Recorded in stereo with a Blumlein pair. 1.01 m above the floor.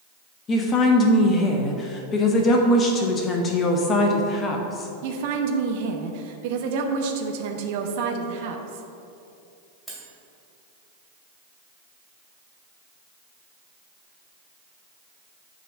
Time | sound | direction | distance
0.5 | a woman speaking | 25° left | 0.7 m
5.0 | a woman speaking | 50° right | 0.7 m
9.9 | cutlery clinking | straight ahead | 2 m